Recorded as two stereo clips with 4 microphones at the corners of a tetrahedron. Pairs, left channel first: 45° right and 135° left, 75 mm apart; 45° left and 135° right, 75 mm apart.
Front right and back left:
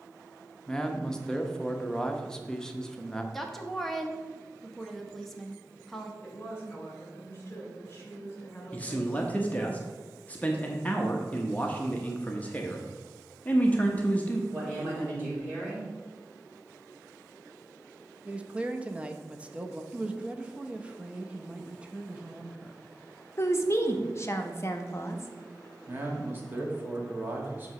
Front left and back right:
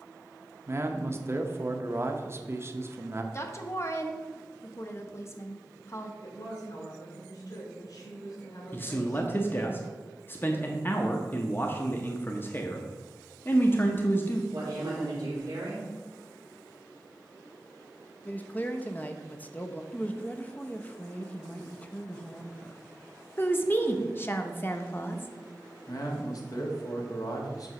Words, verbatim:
Man must therefore derive his species from that. Doctor Warren, reported the policeman. Calling. It was, however, understood that she was to have. He soon left his desk, spent an hour in washing the ink from his hair, and returned to his duty. What am I going to do, Harry? It was clearing tonight, but still blowing. He was dreadfully afraid he might return home. Who's me? Shouted Santa Claus. Man must therefore derive his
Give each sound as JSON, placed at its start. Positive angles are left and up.
{"t": 0.7, "sound": "a man speaking", "azimuth_deg": -120, "distance_m": 0.7}
{"t": 3.3, "sound": "a woman speaking", "azimuth_deg": 35, "distance_m": 0.8}
{"t": 6.2, "sound": "a woman speaking", "azimuth_deg": 15, "distance_m": 3.0}
{"t": 8.7, "sound": "a man speaking", "azimuth_deg": 5, "distance_m": 0.6}
{"t": 14.5, "sound": "a woman speaking", "azimuth_deg": -165, "distance_m": 2.5}
{"t": 18.2, "sound": "a man speaking", "azimuth_deg": 85, "distance_m": 0.5}
{"t": 19.9, "sound": "a woman speaking", "azimuth_deg": 85, "distance_m": 0.6}
{"t": 23.4, "sound": "a woman speaking", "azimuth_deg": -10, "distance_m": 0.7}
{"t": 25.9, "sound": "a man speaking", "azimuth_deg": 75, "distance_m": 1.3}